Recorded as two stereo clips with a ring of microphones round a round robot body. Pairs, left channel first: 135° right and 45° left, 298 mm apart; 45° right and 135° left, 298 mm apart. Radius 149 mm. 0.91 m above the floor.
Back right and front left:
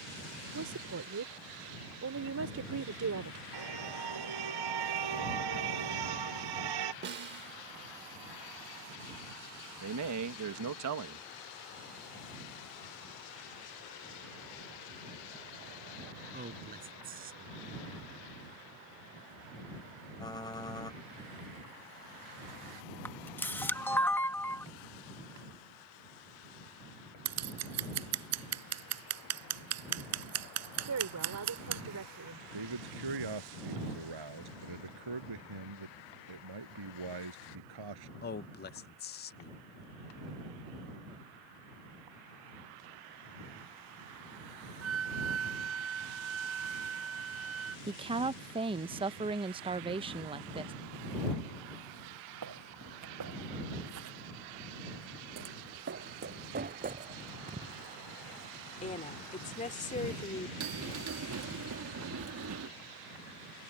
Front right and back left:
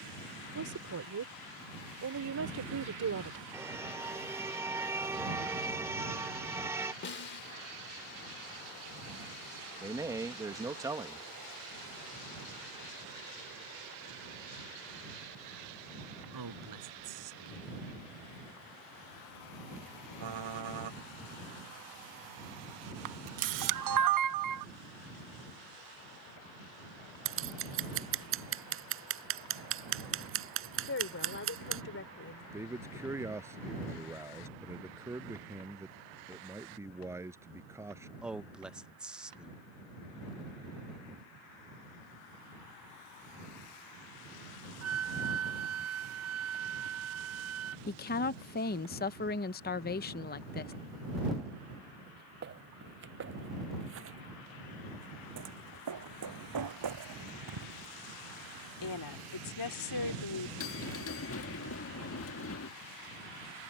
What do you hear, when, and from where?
0.5 s a woman speaking: 90° left
3.5 s a car horn: 55° left
7.0 s a snare drum: straight ahead
9.8 s a man speaking: 60° left
16.3 s a man speaking: 110° left
20.2 s typing on a keyboard: 150° left
23.1 s a camera shutter: 140° left
27.2 s scissors: 85° left
30.9 s a woman speaking: 5° left
32.5 s a man speaking: 55° left
38.2 s a man speaking: 140° right
44.8 s a flute: 90° left
47.9 s a woman speaking: 15° right
52.1 s footsteps: 75° left; by 58.0 s 120° left
58.8 s a woman speaking: 70° right
60.6 s a bell: straight ahead